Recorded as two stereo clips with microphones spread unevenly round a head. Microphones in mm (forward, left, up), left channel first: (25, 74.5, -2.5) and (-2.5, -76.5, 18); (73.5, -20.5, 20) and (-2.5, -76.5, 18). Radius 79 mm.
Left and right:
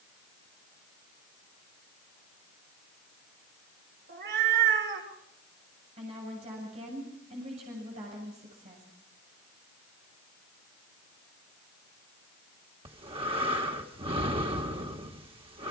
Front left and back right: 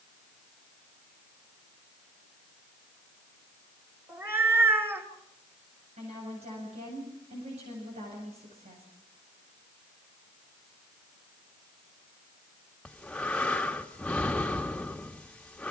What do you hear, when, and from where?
4.1 s a cat meowing: 75° right, 3 m
6.0 s a woman speaking: 155° right, 8 m
12.8 s breathing: 45° right, 1.8 m